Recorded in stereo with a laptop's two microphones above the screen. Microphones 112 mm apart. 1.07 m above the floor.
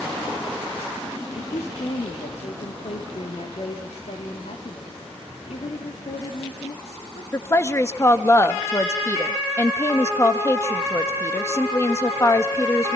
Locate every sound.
1.4 s a woman speaking: 75° left (ahead or behind), 2.5 m
7.3 s a woman speaking: 25° left (ahead or behind), 1.2 m